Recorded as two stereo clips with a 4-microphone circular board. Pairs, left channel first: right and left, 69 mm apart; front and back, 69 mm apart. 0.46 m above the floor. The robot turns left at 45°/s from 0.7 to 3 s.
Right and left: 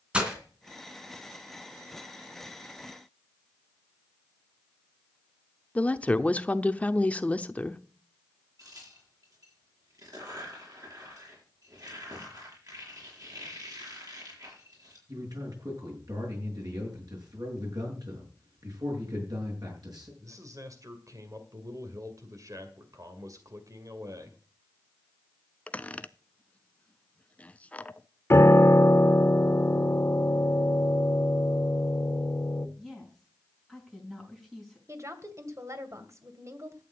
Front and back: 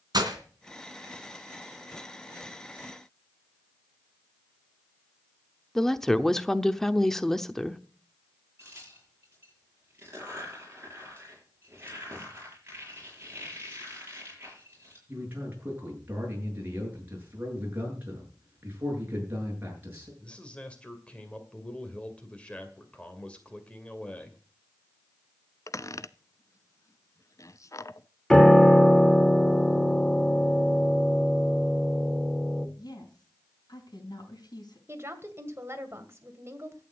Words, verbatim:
The letter was from the family solicitor. He returned quickly, darting into the open to throw the gun to them before he could dive back to sit. Missus Nestor came up the little hill to the shack where Tom was clicking away. Yes, I could not refuse it. He dropped it into a letterbox with mingled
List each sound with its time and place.
0.1 s breaking glass: 165° left, 3 m
5.8 s a woman speaking: 70° right, 0.8 m
8.6 s a crack: 125° left, 8 m
15.1 s a man speaking: 120° left, 7 m
20.2 s a man speaking: 70° left, 2 m
25.7 s a squeak: 25° right, 0.5 m
28.3 s a piano: 75° right, 1.5 m
32.8 s a woman speaking: 5° left, 4 m
34.9 s a woman speaking: 130° left, 2 m